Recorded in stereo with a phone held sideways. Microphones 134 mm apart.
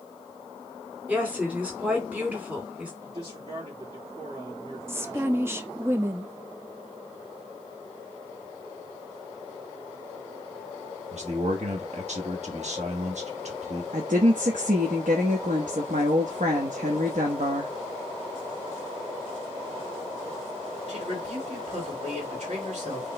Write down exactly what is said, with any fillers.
Yes, it is quite beautiful. He's disregarded the decor of Spanish women. Was the organ of Exeter to be silenced to plead? I didn't succeed in getting a glimpse of my old friend, Henry Dunbar. She'd rebuke you publicly and betray herself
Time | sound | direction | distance
1.1 | a woman speaking | 10° right (ahead or behind) | 2.5 m
3.0 | a man speaking | 50° right (ahead or behind) | 2.5 m
4.9 | a woman speaking | 20° right (ahead or behind) | 0.9 m
11.1 | a man speaking | 60° right (ahead or behind) | 1.1 m
13.9 | a woman speaking | 75° right (ahead or behind) | 0.9 m
20.9 | a woman speaking | 60° right (ahead or behind) | 3 m